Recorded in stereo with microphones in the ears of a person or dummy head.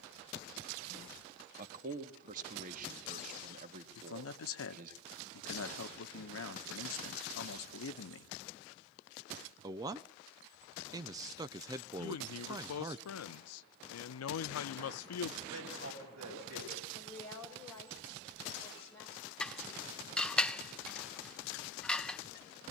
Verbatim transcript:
A cold perspiration burst from every pore. He flung up his head. He could not help looking around for an instant, almost believing me. A what? Amos stuck his head forward. You and he were close hard. friends, and knowing how you must feel.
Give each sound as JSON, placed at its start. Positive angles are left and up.
{"t": 1.6, "sound": "a man speaking", "side_deg": -45, "distance_m": 1.8}
{"t": 4.0, "sound": "a man speaking", "side_deg": 65, "distance_m": 1.5}
{"t": 9.6, "sound": "a man speaking", "side_deg": -20, "distance_m": 0.5}
{"t": 12.0, "sound": "a man speaking", "side_deg": 85, "distance_m": 0.7}
{"t": 15.5, "sound": "a man speaking", "side_deg": -65, "distance_m": 8.5}
{"t": 16.9, "sound": "a woman speaking", "side_deg": 15, "distance_m": 6.5}
{"t": 19.4, "sound": "dishes clattering", "side_deg": 5, "distance_m": 0.5}